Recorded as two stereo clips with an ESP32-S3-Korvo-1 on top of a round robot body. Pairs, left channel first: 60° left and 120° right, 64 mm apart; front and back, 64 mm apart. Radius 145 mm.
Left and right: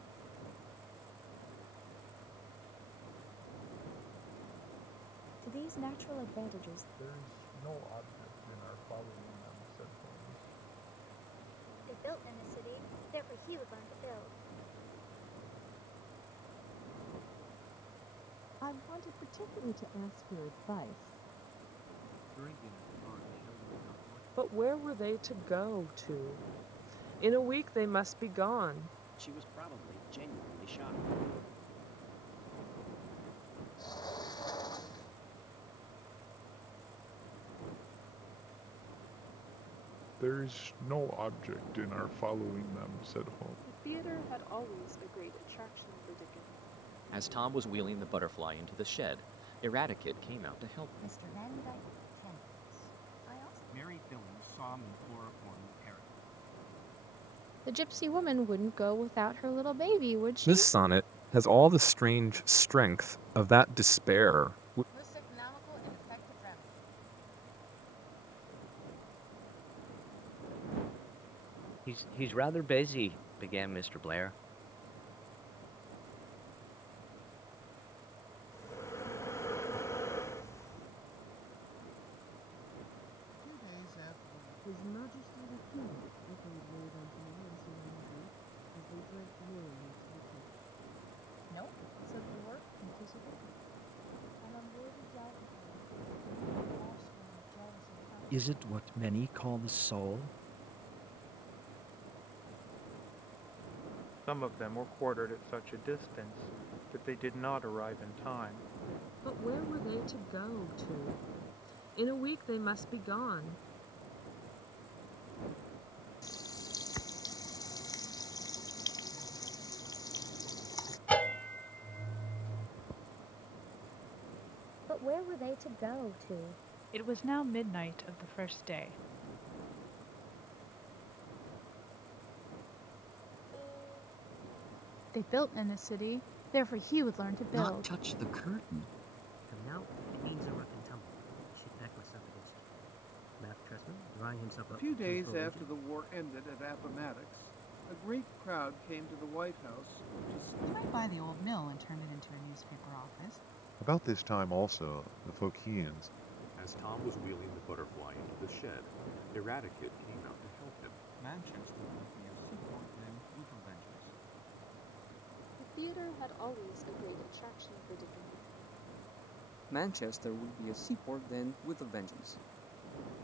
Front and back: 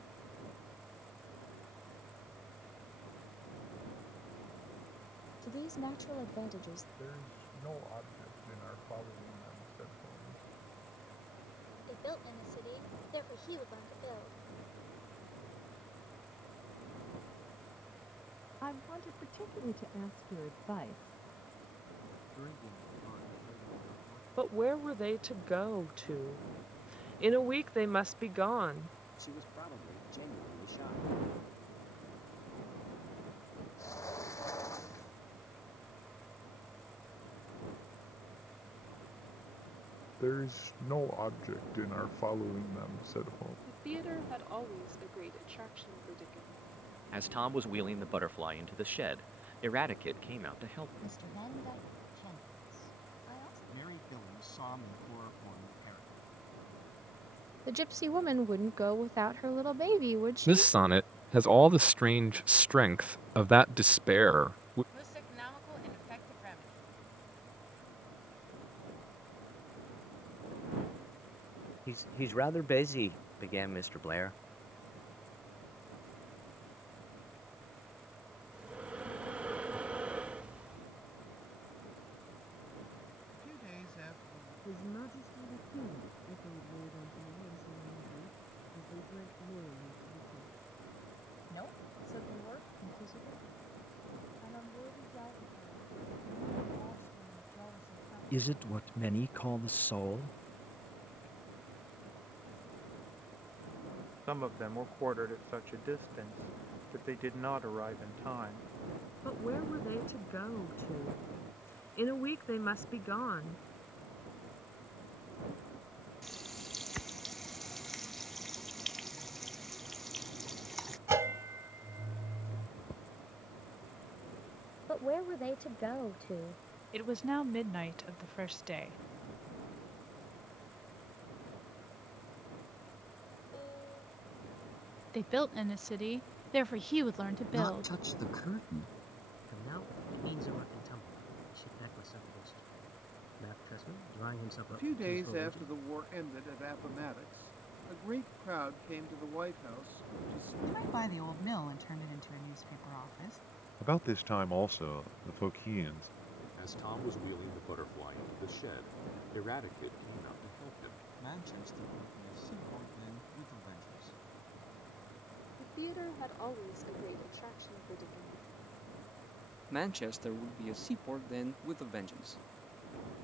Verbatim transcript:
So these natural advantages. There's no object in our following them, said Holmes. They built in a city, therefore he would learn to build. I wanted particularly to ask your advice. But where were they to go to? In a week they must be gone. She was probably genuinely shocked. There's no object in our following them, said Holmes. The theater had always a great attraction for Dickens. As Tom was wheeling the butterfly into the shed, Eradicate came out to help him. Mister Van Dyke Jenkins. I also... Mary Billings saw him in the chloroform parrot. The gypsy woman wouldn't go without her little baby, would she? This sonnet has all the strange strength of that despair. Most economical and effective remedy. He's, he's rather busy, began Mister Blair. His Majesty the King, echoed Lord Antony and Sir Andrew, as they drank loyally to the king. No, said the Lord, conclusively. An unworthy doubt of her. Is it what many call the soul? Some of them were quartered at such a distance that they did not arrive in time. But where were they to go to? In a week they must be gone. But where were they to go to? It was now midnight of the first day. They built in a city, therefore he would learn to build. Not touch the curtain. Come now, knees are rough and tumble. Sit back with supplication. Matt Tressman, drying himself up. A few days after the war ended at Appomattox, a great crowd came to the White House to see. You might buy the old mill and turn it into a newspaper office. About this time also, the Phocians. As Tom was wheeling the butterfly into the shed, Eradicate came out to help him. Manchester would be a seaport then with a vengeance. The theater had always a great attraction for Dickens. Manchester would be a seaport then with a vengeance.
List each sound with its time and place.
5.4 s a woman speaking: 5° left
7.0 s a man speaking: 65° left
11.9 s a woman speaking: 5° left
18.6 s a woman speaking: 70° left
22.4 s a man speaking: 10° right
24.4 s a woman speaking: 110° right
29.1 s a man speaking: 25° right
33.8 s a sliding door: 45° left
40.2 s a man speaking: 25° right
43.7 s a woman speaking: 105° left
47.1 s a man speaking: 115° right
51.0 s a woman speaking: 10° left
53.7 s a man speaking: straight ahead
57.7 s a woman speaking: 150° right
60.5 s a man speaking: 120° right
64.9 s a woman speaking: 90° left
71.9 s a man speaking: 10° left
78.5 s breathing: 105° left
83.3 s a man speaking: 80° left
84.7 s a woman speaking: 45° left
91.5 s a woman speaking: 30° left
94.4 s a woman speaking: 55° left
98.3 s a man speaking: 60° right
104.3 s a man speaking: 125° left
109.2 s a woman speaking: 55° left
116.2 s a running tap: 85° left
121.1 s a bell: 130° left
122.8 s footsteps: 15° right
124.9 s a woman speaking: 70° right
126.9 s a woman speaking: 110° left
133.5 s a piano: 5° right
135.1 s a woman speaking: 85° left
137.5 s a woman speaking: 25° right
139.5 s a man speaking: 10° left
144.7 s a man speaking: 120° left
150.6 s a woman speaking: 35° left
153.8 s a man speaking: 40° left
156.6 s a man speaking: 15° left
161.2 s a man speaking: straight ahead
165.6 s a woman speaking: 35° left
169.7 s a man speaking: 95° left